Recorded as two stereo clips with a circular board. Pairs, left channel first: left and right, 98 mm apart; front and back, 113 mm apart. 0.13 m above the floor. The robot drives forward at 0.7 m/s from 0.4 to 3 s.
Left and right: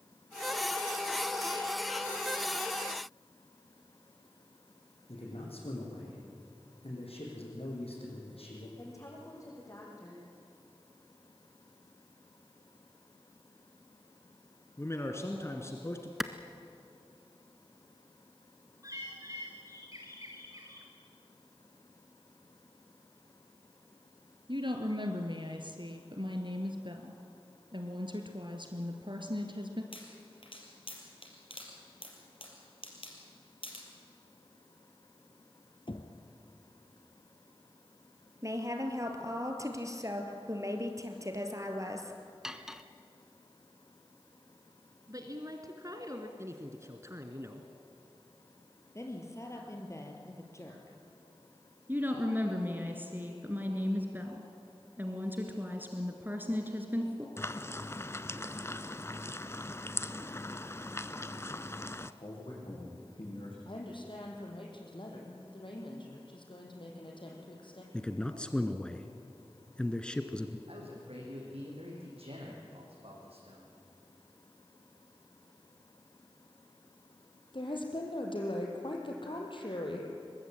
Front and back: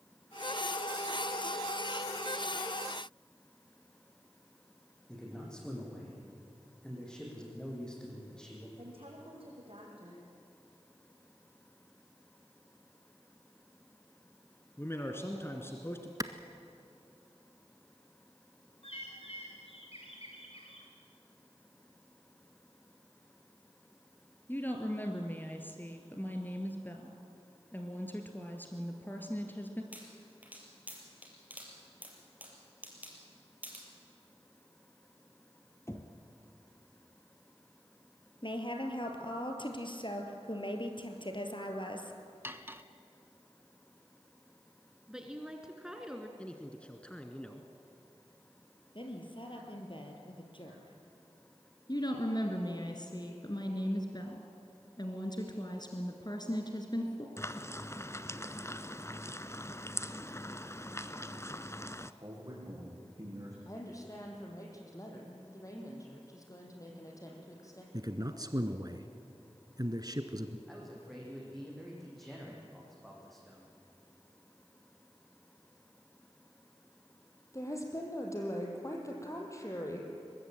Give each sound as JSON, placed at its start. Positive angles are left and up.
{"t": 5.1, "sound": "a man speaking", "azimuth_deg": 80, "distance_m": 6.5}
{"t": 8.8, "sound": "a woman speaking", "azimuth_deg": 145, "distance_m": 7.0}
{"t": 14.8, "sound": "a man speaking", "azimuth_deg": 50, "distance_m": 1.6}
{"t": 16.2, "sound": "a clap", "azimuth_deg": -175, "distance_m": 1.0}
{"t": 18.8, "sound": "a bird", "azimuth_deg": -35, "distance_m": 3.5}
{"t": 24.5, "sound": "a woman speaking", "azimuth_deg": -70, "distance_m": 1.9}
{"t": 29.9, "sound": "a pop", "azimuth_deg": 105, "distance_m": 3.5}
{"t": 35.9, "sound": "knocking", "azimuth_deg": 65, "distance_m": 1.8}
{"t": 38.4, "sound": "a woman speaking", "azimuth_deg": -35, "distance_m": 2.5}
{"t": 42.4, "sound": "cutlery clinking", "azimuth_deg": -165, "distance_m": 0.8}
{"t": 45.1, "sound": "a woman speaking", "azimuth_deg": -100, "distance_m": 1.8}
{"t": 46.4, "sound": "a man speaking", "azimuth_deg": -70, "distance_m": 1.3}
{"t": 49.0, "sound": "a woman speaking", "azimuth_deg": 35, "distance_m": 3.5}
{"t": 51.9, "sound": "a woman speaking", "azimuth_deg": -25, "distance_m": 1.9}
{"t": 57.4, "sound": "frying", "azimuth_deg": 45, "distance_m": 0.6}
{"t": 62.2, "sound": "a man speaking", "azimuth_deg": 120, "distance_m": 7.5}
{"t": 63.6, "sound": "a woman speaking", "azimuth_deg": 60, "distance_m": 4.5}
{"t": 67.9, "sound": "a man speaking", "azimuth_deg": 165, "distance_m": 1.3}
{"t": 70.7, "sound": "a man speaking", "azimuth_deg": -90, "distance_m": 6.5}
{"t": 77.5, "sound": "a woman speaking", "azimuth_deg": 60, "distance_m": 4.0}